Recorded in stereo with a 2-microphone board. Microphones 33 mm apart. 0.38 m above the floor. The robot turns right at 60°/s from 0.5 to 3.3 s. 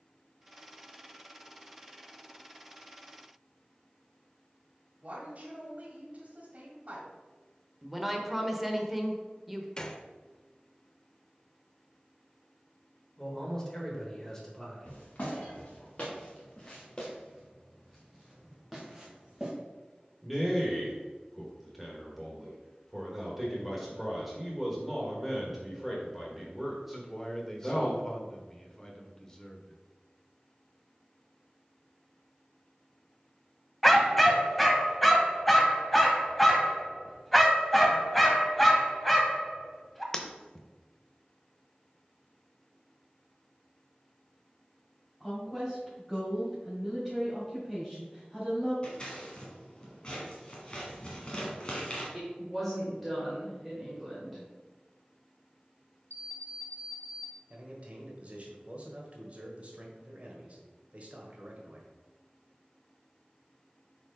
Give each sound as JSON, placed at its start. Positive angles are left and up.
{"t": 5.0, "sound": "a woman speaking", "side_deg": -40, "distance_m": 2.0}
{"t": 7.8, "sound": "a woman speaking", "side_deg": -5, "distance_m": 0.9}
{"t": 9.8, "sound": "a gunshot", "side_deg": 25, "distance_m": 0.6}
{"t": 13.2, "sound": "a man speaking", "side_deg": 20, "distance_m": 1.4}
{"t": 14.8, "sound": "footsteps", "side_deg": 50, "distance_m": 2.5}
{"t": 20.2, "sound": "a man speaking", "side_deg": 0, "distance_m": 1.2}
{"t": 26.9, "sound": "a man speaking", "side_deg": 20, "distance_m": 0.8}
{"t": 33.8, "sound": "a dog barking", "side_deg": 5, "distance_m": 1.0}
{"t": 40.1, "sound": "breaking glass", "side_deg": 20, "distance_m": 0.7}
{"t": 45.2, "sound": "a woman speaking", "side_deg": 15, "distance_m": 2.5}
{"t": 48.8, "sound": "scissors", "side_deg": 30, "distance_m": 1.8}
{"t": 52.1, "sound": "a woman speaking", "side_deg": 0, "distance_m": 1.4}
{"t": 56.1, "sound": "an alarm clock", "side_deg": 65, "distance_m": 1.4}
{"t": 57.5, "sound": "a man speaking", "side_deg": -40, "distance_m": 1.5}